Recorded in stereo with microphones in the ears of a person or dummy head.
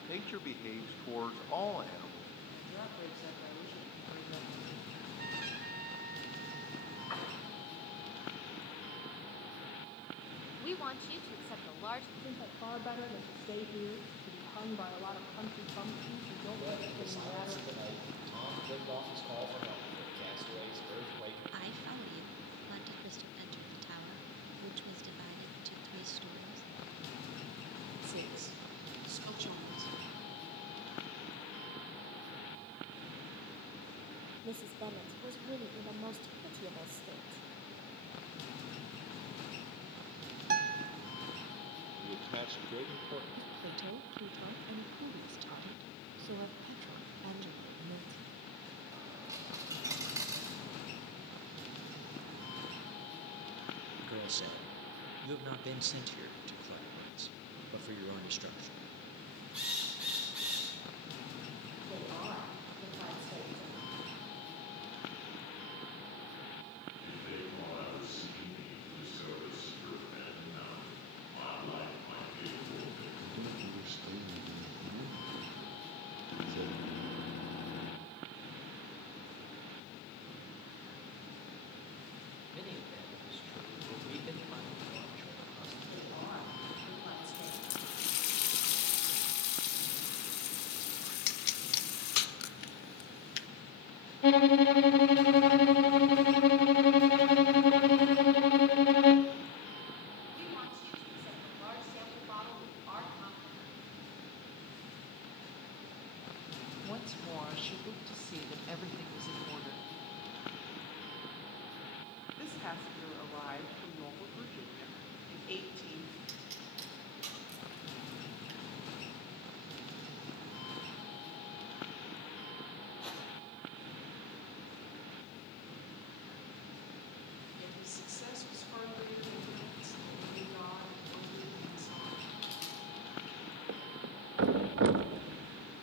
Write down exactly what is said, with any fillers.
Nature behaves towards all animals. That breaks that evolution. We want you to accept a large... I think that's far better than to stay here, to be hung by a lot of country bumpkins who don't let it matter. Tonight, Tom flipped off his call for help for castaways, earthquake. I follow you. Monte Cristo entered the tower, which was divided into three stories. Six. Sculptures. Missus Bennet was really in a most pitiable state. We attached great importance. Plato, Plutarch, and Plutus taught it, so have Petrarch, Angelo, and Milton. The girl said, "You have not been sent here to collect points, but for your own destruction." They are, replied Satan. If they call out to see me to discover the secret of that mountain, my life might be a little bit. I don't understand you. Many of them, it is true, will weep and find the one trail across the They are, replied Satan. Once more, she looked to see that everything was in order. This passenger arrived from Norfolk, Virginia in eighteen... Yet his success was far greater than his, only God, only his heart.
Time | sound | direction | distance
0.1 | a man speaking | 15° left (ahead or behind) | 1.0 m
2.4 | a woman speaking | 60° left (ahead or behind) | 2.5 m
4.9 | a trumpet | 45° right (ahead or behind) | 1.7 m
7.1 | a door slam | 20° left (ahead or behind) | 10 m
10.6 | a woman speaking | 10° left (ahead or behind) | 1.1 m
12.2 | a woman speaking | 20° left (ahead or behind) | 1.4 m
16.6 | a man speaking | 25° right (ahead or behind) | 4.5 m
21.5 | a woman speaking | 50° right (ahead or behind) | 0.6 m
28.0 | a woman speaking | 80° right | 3 m
34.4 | a woman speaking | 20° right (ahead or behind) | 0.9 m
40.5 | a guitar | 40° right (ahead or behind) | 1.1 m
42.0 | a man speaking | 30° right (ahead or behind) | 0.8 m
43.4 | a woman speaking | 65° right (ahead or behind) | 0.8 m
48.9 | a dropped coin | 10° right (ahead or behind) | 1.0 m
54.0 | a man speaking | 60° right (ahead or behind) | 1.0 m
59.5 | a drill | 5° right (ahead or behind) | 8.5 m
61.9 | a woman speaking | 10° right (ahead or behind) | 5.5 m
67.0 | a man speaking | 55° left (ahead or behind) | 7.5 m
73.2 | a man speaking | 65° right (ahead or behind) | 1.6 m
76.3 | a gunshot | 60° left (ahead or behind) | 7.5 m
82.5 | a man speaking | centre (ahead or behind) | 3.5 m
85.9 | a woman speaking | 60° left (ahead or behind) | 6 m
87.3 | a running tap | 45° left (ahead or behind) | 0.7 m
91.3 | a pop | 55° left (ahead or behind) | 1.2 m
94.2 | a violin | 50° left (ahead or behind) | 0.5 m
100.3 | a woman speaking | 10° right (ahead or behind) | 6 m
106.8 | a woman speaking | 5° left (ahead or behind) | 2.0 m
112.4 | a woman speaking | 10° left (ahead or behind) | 2.5 m
116.3 | a pop | 35° right (ahead or behind) | 3.5 m
123.0 | a whoosh | 5° left (ahead or behind) | 5 m
127.6 | a woman speaking | 85° left | 5.5 m
132.2 | crushing | 40° left (ahead or behind) | 8.5 m
133.7 | a thud | 50° right (ahead or behind) | 0.6 m